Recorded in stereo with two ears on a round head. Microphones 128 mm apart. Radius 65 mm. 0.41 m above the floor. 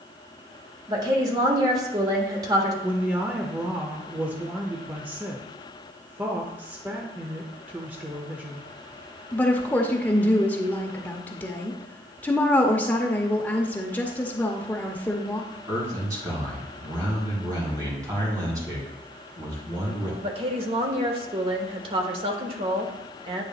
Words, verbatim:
But Katie's long year of schooling had taught her. When the eye of Ra was blinded by Seth, Thoth spat in it to restore vision. But of course you can do as you like about today. Tomorrow or Saturday will answer just as well for our third walk. Earth and sky, round and round the entire landscape, was one road. But Katie's long year of schooling had taught her self-control and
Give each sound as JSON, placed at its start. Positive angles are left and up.
{"t": 0.9, "sound": "a woman speaking", "side_deg": -25, "distance_m": 1.3}
{"t": 2.8, "sound": "a woman speaking", "side_deg": -15, "distance_m": 0.8}
{"t": 9.3, "sound": "a woman speaking", "side_deg": 10, "distance_m": 0.8}
{"t": 15.7, "sound": "a man speaking", "side_deg": -25, "distance_m": 2.5}
{"t": 20.2, "sound": "a woman speaking", "side_deg": -40, "distance_m": 1.0}